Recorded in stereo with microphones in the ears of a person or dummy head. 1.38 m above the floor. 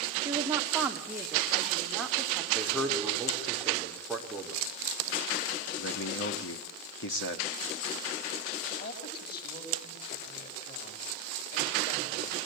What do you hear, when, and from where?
0.2 s a woman speaking: 20° right (ahead or behind), 2.5 m; by 2.4 s centre (ahead or behind), 4 m
2.5 s a man speaking: 5° right (ahead or behind), 4.5 m
5.8 s a man speaking: 60° left (ahead or behind), 2 m
8.8 s a woman speaking: 55° left (ahead or behind), 9 m